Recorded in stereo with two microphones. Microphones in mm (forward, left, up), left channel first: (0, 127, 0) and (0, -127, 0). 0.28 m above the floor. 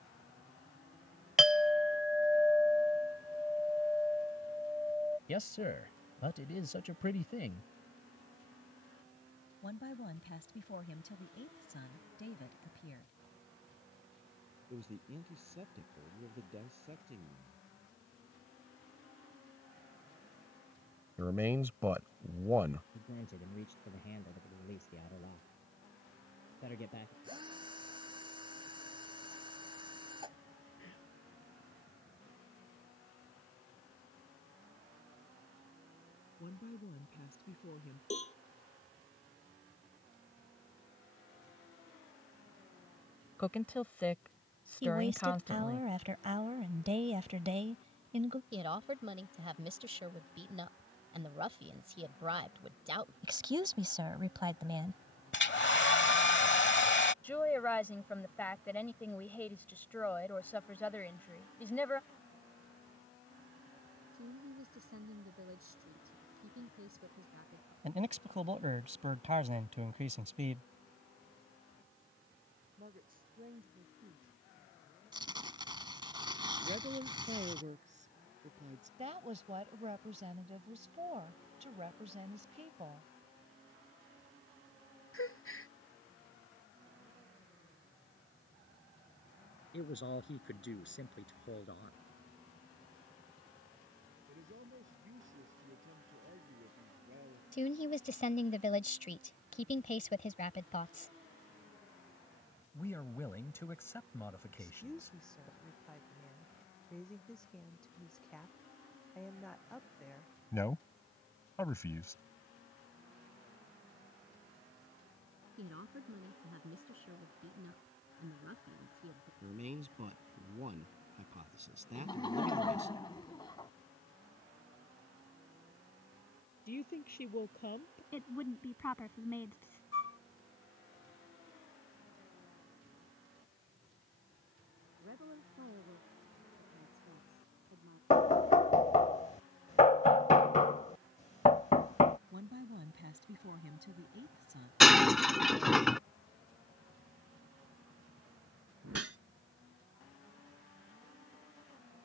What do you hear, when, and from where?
1.4 s a clink: centre (ahead or behind)
5.3 s a man speaking: 35° left (ahead or behind)
9.6 s a woman speaking: 50° left (ahead or behind)
14.7 s a man speaking: 25° right (ahead or behind)
21.2 s a man speaking: 10° right (ahead or behind)
22.9 s a man speaking: 45° left (ahead or behind)
27.2 s a drill: 20° right (ahead or behind)
30.8 s whispering: 65° left (ahead or behind)
36.4 s a woman speaking: 40° left (ahead or behind)
38.1 s a cowbell: 30° left (ahead or behind)
43.4 s a woman speaking: 5° left (ahead or behind)
44.8 s a woman speaking: 25° right (ahead or behind)
48.5 s a woman speaking: 25° right (ahead or behind)
53.2 s a woman speaking: 20° right (ahead or behind)
55.3 s a hair dryer: 50° left (ahead or behind)
57.2 s a woman speaking: 5° left (ahead or behind)
64.1 s a woman speaking: 65° right (ahead or behind)
67.8 s a man speaking: 30° right (ahead or behind)
72.8 s a woman speaking: 35° right (ahead or behind)
75.1 s tearing paper: 20° right (ahead or behind)
76.6 s a woman speaking: 30° right (ahead or behind)
79.0 s a woman speaking: 25° right (ahead or behind)
85.1 s a gasp: 65° left (ahead or behind)
89.7 s a man speaking: 50° left (ahead or behind)
94.3 s a man speaking: 55° right (ahead or behind)
97.5 s a woman speaking: 30° left (ahead or behind)
102.7 s a man speaking: 10° left (ahead or behind)
104.5 s a woman speaking: 5° left (ahead or behind)
110.5 s a man speaking: 10° left (ahead or behind)
115.6 s a woman speaking: 65° right (ahead or behind)
119.4 s a man speaking: 30° right (ahead or behind)
122.0 s laughter: 20° left (ahead or behind)
126.7 s a woman speaking: 40° left (ahead or behind)
128.1 s a woman speaking: 10° left (ahead or behind)
129.9 s a flute: 80° left
135.0 s a woman speaking: 65° right (ahead or behind)
138.1 s knocking: 30° left (ahead or behind)
142.3 s a woman speaking: 50° right (ahead or behind)
144.8 s breaking glass: centre (ahead or behind)
148.8 s a whoosh: 80° right